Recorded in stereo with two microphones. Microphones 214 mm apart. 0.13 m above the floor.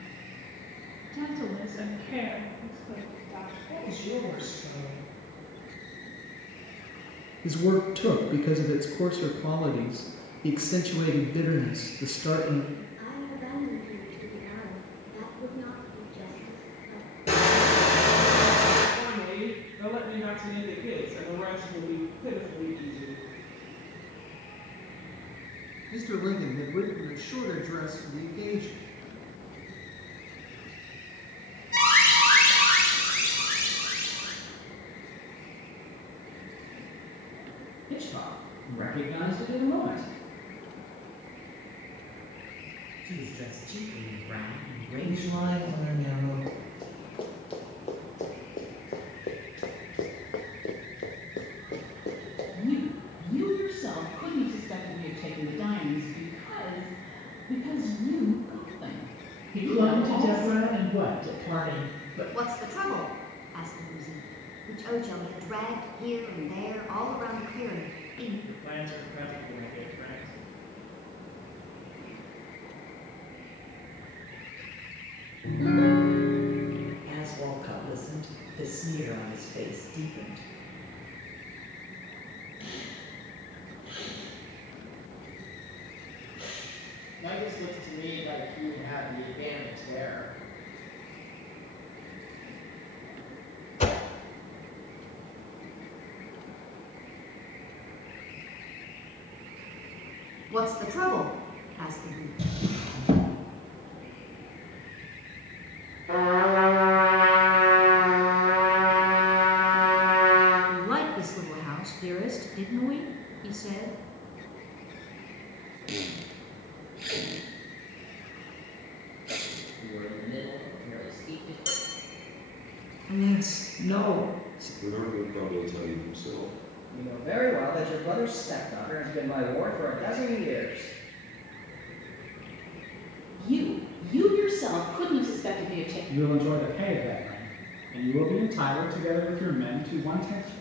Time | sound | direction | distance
1.1 | a woman speaking | 20° right (ahead or behind) | 1.1 m
3.7 | a woman speaking | 65° left (ahead or behind) | 3.5 m
7.4 | a man speaking | 25° left (ahead or behind) | 1.2 m
12.7 | a woman speaking | 55° left (ahead or behind) | 2.0 m
17.3 | crushing | 30° left (ahead or behind) | 1.3 m
19.0 | a woman speaking | 15° right (ahead or behind) | 3.5 m
25.9 | a man speaking | 20° left (ahead or behind) | 1.2 m
31.7 | an alarm | 40° right (ahead or behind) | 1.5 m
37.9 | a man speaking | 35° left (ahead or behind) | 2 m
43.0 | a man speaking | 10° right (ahead or behind) | 2.5 m
45.0 | a woman speaking | 50° left (ahead or behind) | 3.5 m
46.5 | running footsteps | 20° left (ahead or behind) | 2.5 m
52.5 | a woman speaking | 25° left (ahead or behind) | 3 m
59.5 | a woman speaking | 45° right (ahead or behind) | 3 m
62.3 | a woman speaking | centre (ahead or behind) | 1.3 m
68.5 | a man speaking | 40° left (ahead or behind) | 2 m
75.4 | a piano | 55° left (ahead or behind) | 0.9 m
77.1 | a woman speaking | 45° right (ahead or behind) | 3.5 m
82.6 | a squeak | 25° left (ahead or behind) | 2.5 m
87.2 | a woman speaking | 60° left (ahead or behind) | 2.5 m
93.8 | a whoosh | 30° left (ahead or behind) | 0.6 m
100.5 | a woman speaking | 15° right (ahead or behind) | 1.3 m
102.4 | a drawer | 30° right (ahead or behind) | 0.7 m
106.1 | a trumpet | 40° right (ahead or behind) | 3 m
110.7 | a woman speaking | 5° left (ahead or behind) | 1.1 m
115.9 | a squeak | 50° right (ahead or behind) | 0.6 m
119.8 | a man speaking | 40° left (ahead or behind) | 2 m
121.7 | dishes clattering | 65° left (ahead or behind) | 2 m
123.1 | a man speaking | 25° left (ahead or behind) | 1.2 m
124.8 | a man speaking | 40° right (ahead or behind) | 1.5 m
126.9 | a man speaking | 20° left (ahead or behind) | 2.5 m
133.4 | a woman speaking | 5° left (ahead or behind) | 3.5 m
136.1 | a man speaking | 25° right (ahead or behind) | 1.4 m